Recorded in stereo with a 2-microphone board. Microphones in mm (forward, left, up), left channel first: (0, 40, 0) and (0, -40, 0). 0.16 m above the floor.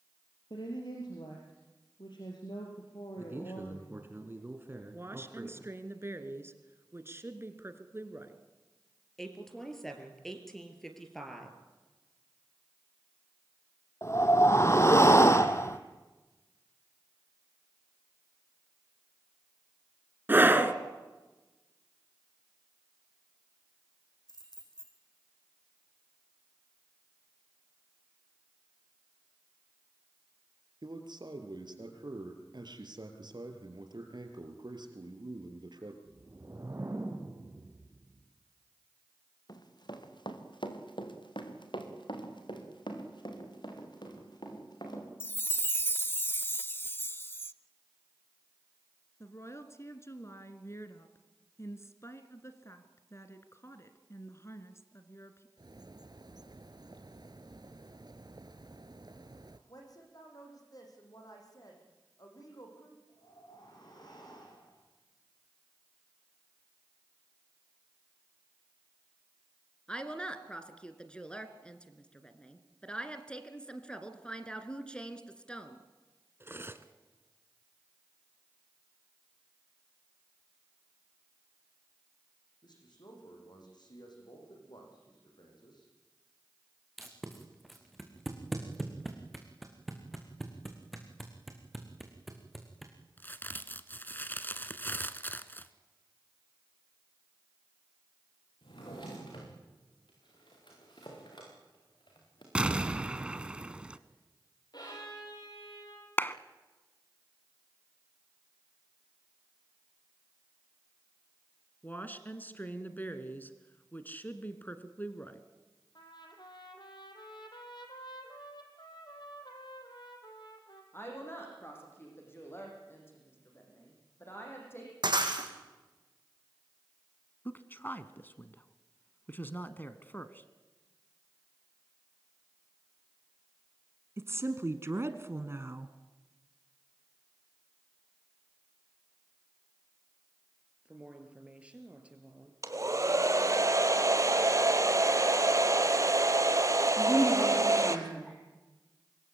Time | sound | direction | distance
0.5 | a woman speaking | 70° left (ahead or behind) | 4 m
3.2 | a man speaking | 30° right (ahead or behind) | 2 m
4.9 | a woman speaking | 30° right (ahead or behind) | 2 m
9.2 | a woman speaking | 5° left (ahead or behind) | 3.5 m
14.0 | a whoosh | 35° left (ahead or behind) | 1.5 m
20.3 | a scream | 25° right (ahead or behind) | 1.8 m
24.3 | keys jangling | 60° left (ahead or behind) | 5.5 m
30.8 | a man speaking | 70° right (ahead or behind) | 3.5 m
36.0 | a whoosh | 40° right (ahead or behind) | 3.5 m
39.5 | running footsteps | 60° left (ahead or behind) | 3 m
45.2 | a chime | 30° left (ahead or behind) | 0.8 m
49.2 | a woman speaking | 35° left (ahead or behind) | 2 m
55.6 | a bird | 65° right (ahead or behind) | 1.4 m
59.7 | a woman speaking | 50° left (ahead or behind) | 7.5 m
63.1 | a whoosh | 60° left (ahead or behind) | 8.5 m
69.9 | a woman speaking | 15° left (ahead or behind) | 2 m
76.4 | cutlery clinking | 30° right (ahead or behind) | 1.2 m
82.6 | a man speaking | 65° left (ahead or behind) | 9.5 m
87.0 | tape being pulled | centre (ahead or behind) | 4 m
93.2 | a crack | 25° left (ahead or behind) | 1.1 m
98.6 | a drawer | 80° left | 8.5 m
102.5 | an explosion | 15° right (ahead or behind) | 1.0 m
104.7 | a violin | 60° left (ahead or behind) | 8 m
106.2 | a clap | 25° left (ahead or behind) | 0.9 m
111.8 | a woman speaking | 25° left (ahead or behind) | 2.0 m
116.0 | a trumpet | 70° left (ahead or behind) | 3.5 m
120.9 | a woman speaking | 30° left (ahead or behind) | 7.5 m
125.0 | breaking glass | 70° right (ahead or behind) | 4 m
127.5 | a man speaking | 25° left (ahead or behind) | 1.1 m
134.2 | a woman speaking | 35° right (ahead or behind) | 1.3 m
140.8 | a woman speaking | 15° right (ahead or behind) | 4 m
142.6 | a hair dryer | 45° right (ahead or behind) | 1.7 m
147.0 | a woman speaking | 5° left (ahead or behind) | 7 m